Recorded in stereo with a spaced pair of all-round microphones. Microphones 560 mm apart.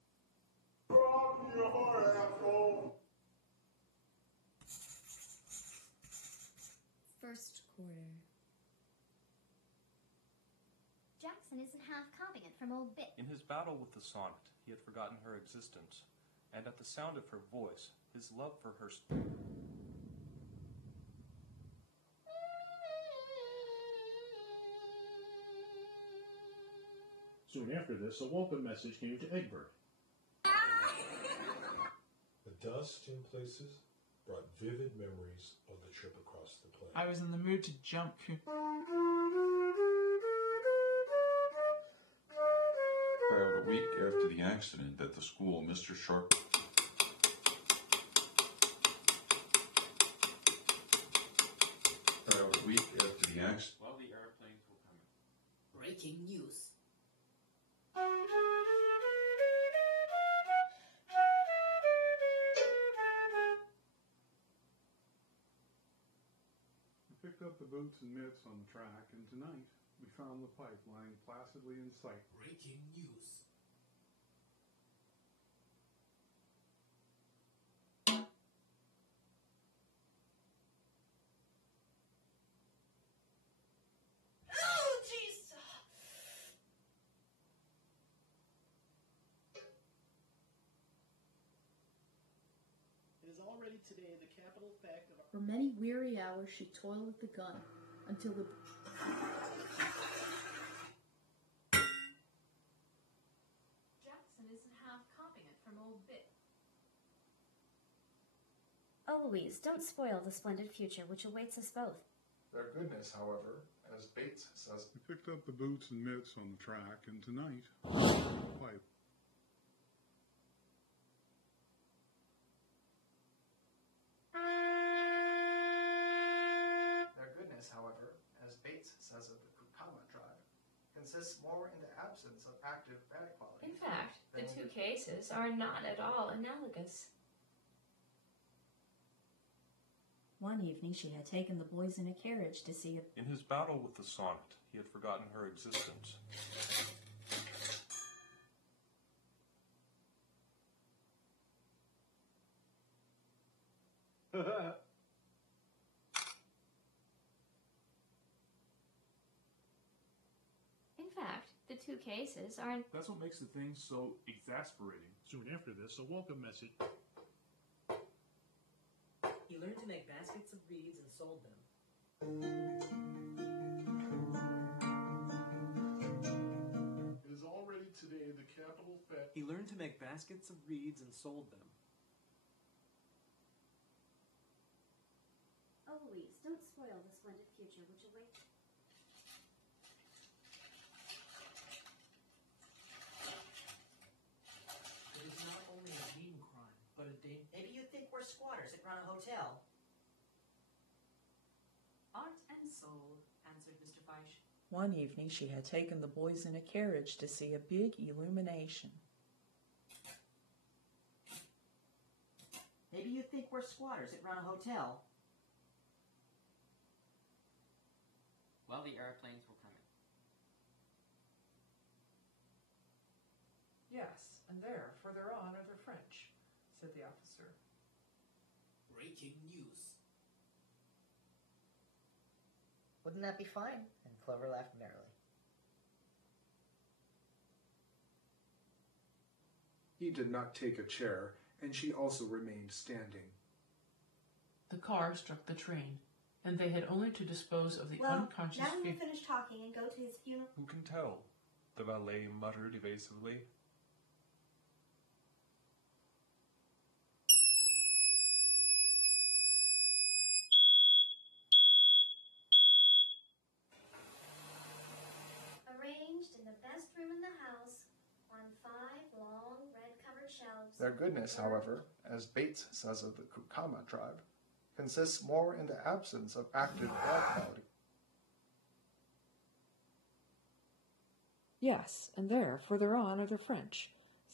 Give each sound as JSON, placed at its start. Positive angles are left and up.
{"t": 0.9, "sound": "a shout", "side_deg": -30, "distance_m": 1.1}
{"t": 4.6, "sound": "writing", "side_deg": -75, "distance_m": 1.3}
{"t": 7.0, "sound": "a woman speaking", "side_deg": 15, "distance_m": 1.3}
{"t": 11.2, "sound": "a woman speaking", "side_deg": 50, "distance_m": 1.1}
{"t": 13.2, "sound": "a man speaking", "side_deg": -65, "distance_m": 1.0}
{"t": 19.1, "sound": "an explosion", "side_deg": -20, "distance_m": 0.8}
{"t": 22.3, "sound": "singing", "side_deg": 45, "distance_m": 1.3}
{"t": 27.5, "sound": "a man speaking", "side_deg": -10, "distance_m": 1.7}
{"t": 30.4, "sound": "laughter", "side_deg": 15, "distance_m": 1.0}
{"t": 32.5, "sound": "a man speaking", "side_deg": 15, "distance_m": 3.5}
{"t": 37.0, "sound": "a woman speaking", "side_deg": 35, "distance_m": 1.0}
{"t": 38.5, "sound": "a flute", "side_deg": 5, "distance_m": 0.6}
{"t": 43.3, "sound": "a man speaking", "side_deg": 50, "distance_m": 1.4}
{"t": 46.3, "sound": "ticking", "side_deg": 35, "distance_m": 0.5}
{"t": 52.3, "sound": "a man speaking", "side_deg": 55, "distance_m": 4.0}
{"t": 53.8, "sound": "a man speaking", "side_deg": 45, "distance_m": 1.3}
{"t": 55.7, "sound": "a man speaking", "side_deg": 45, "distance_m": 3.0}
{"t": 58.0, "sound": "a flute", "side_deg": -50, "distance_m": 0.8}
{"t": 62.6, "sound": "a cowbell", "side_deg": 60, "distance_m": 3.5}
{"t": 67.1, "sound": "a man speaking", "side_deg": -5, "distance_m": 1.4}
{"t": 72.3, "sound": "a man speaking", "side_deg": 45, "distance_m": 5.0}
{"t": 78.1, "sound": "a snare drum", "side_deg": 15, "distance_m": 0.5}
{"t": 84.4, "sound": "a shout", "side_deg": 90, "distance_m": 5.5}
{"t": 89.5, "sound": "a cowbell", "side_deg": -60, "distance_m": 1.9}
{"t": 93.2, "sound": "a man speaking", "side_deg": -15, "distance_m": 2.0}
{"t": 95.3, "sound": "a woman speaking", "side_deg": -20, "distance_m": 1.0}
{"t": 97.5, "sound": "a toilet flushing", "side_deg": 80, "distance_m": 5.0}
{"t": 101.7, "sound": "hammering", "side_deg": 30, "distance_m": 3.0}
{"t": 104.0, "sound": "a woman speaking", "side_deg": 85, "distance_m": 4.5}
{"t": 109.1, "sound": "a woman speaking", "side_deg": 60, "distance_m": 0.9}
{"t": 112.5, "sound": "a man speaking", "side_deg": 70, "distance_m": 3.0}
{"t": 114.9, "sound": "a man speaking", "side_deg": 20, "distance_m": 0.6}
{"t": 117.8, "sound": "a whoosh", "side_deg": 10, "distance_m": 0.5}
{"t": 124.3, "sound": "a trumpet", "side_deg": 20, "distance_m": 0.6}
{"t": 127.2, "sound": "a man speaking", "side_deg": 45, "distance_m": 3.5}
{"t": 133.6, "sound": "a woman speaking", "side_deg": -65, "distance_m": 2.0}
{"t": 140.4, "sound": "a woman speaking", "side_deg": 35, "distance_m": 1.2}
{"t": 143.2, "sound": "a man speaking", "side_deg": 75, "distance_m": 1.1}
{"t": 145.7, "sound": "crumpling", "side_deg": 20, "distance_m": 2.0}
{"t": 147.9, "sound": "a bell", "side_deg": 50, "distance_m": 3.0}
{"t": 154.3, "sound": "laughter", "side_deg": 5, "distance_m": 1.9}
{"t": 156.1, "sound": "a camera shutter", "side_deg": 35, "distance_m": 0.6}
{"t": 161.0, "sound": "a woman speaking", "side_deg": 0, "distance_m": 1.7}
{"t": 162.9, "sound": "a man speaking", "side_deg": -40, "distance_m": 0.7}
{"t": 165.3, "sound": "a man speaking", "side_deg": -30, "distance_m": 0.7}
{"t": 166.8, "sound": "dishes clattering", "side_deg": 75, "distance_m": 2.5}
{"t": 169.5, "sound": "a man speaking", "side_deg": 20, "distance_m": 3.0}
{"t": 172.2, "sound": "a guitar", "side_deg": 50, "distance_m": 3.0}
{"t": 177.2, "sound": "a man speaking", "side_deg": 40, "distance_m": 4.0}
{"t": 179.3, "sound": "a man speaking", "side_deg": 0, "distance_m": 1.4}
{"t": 185.9, "sound": "a woman speaking", "side_deg": -25, "distance_m": 1.8}
{"t": 188.3, "sound": "crumpling", "side_deg": 70, "distance_m": 6.0}
{"t": 195.1, "sound": "a woman speaking", "side_deg": 40, "distance_m": 3.0}
{"t": 197.5, "sound": "a man speaking", "side_deg": 70, "distance_m": 4.5}
{"t": 202.1, "sound": "a woman speaking", "side_deg": -40, "distance_m": 3.0}
{"t": 204.7, "sound": "a woman speaking", "side_deg": -70, "distance_m": 0.8}
{"t": 209.9, "sound": "tearing paper", "side_deg": -10, "distance_m": 3.0}
{"t": 212.9, "sound": "a man speaking", "side_deg": 35, "distance_m": 1.2}
{"t": 218.7, "sound": "a man speaking", "side_deg": -40, "distance_m": 1.2}
{"t": 223.9, "sound": "a woman speaking", "side_deg": 65, "distance_m": 1.8}
{"t": 228.9, "sound": "a man speaking", "side_deg": 45, "distance_m": 4.0}
{"t": 233.1, "sound": "a man speaking", "side_deg": -70, "distance_m": 1.3}
{"t": 240.0, "sound": "a man speaking", "side_deg": 0, "distance_m": 2.5}
{"t": 244.7, "sound": "a woman speaking", "side_deg": 55, "distance_m": 1.5}
{"t": 248.0, "sound": "a woman speaking", "side_deg": -45, "distance_m": 3.0}
{"t": 250.6, "sound": "a man speaking", "side_deg": -70, "distance_m": 0.9}
{"t": 257.3, "sound": "a scream", "side_deg": -35, "distance_m": 0.9}
{"t": 260.5, "sound": "a fire alarm", "side_deg": -20, "distance_m": 0.8}
{"t": 263.7, "sound": "a hair dryer", "side_deg": 65, "distance_m": 4.5}
{"t": 265.7, "sound": "a woman speaking", "side_deg": 55, "distance_m": 6.0}
{"t": 270.8, "sound": "a man speaking", "side_deg": -60, "distance_m": 0.9}
{"t": 276.6, "sound": "a cat meowing", "side_deg": 30, "distance_m": 1.2}
{"t": 281.6, "sound": "a woman speaking", "side_deg": 10, "distance_m": 0.5}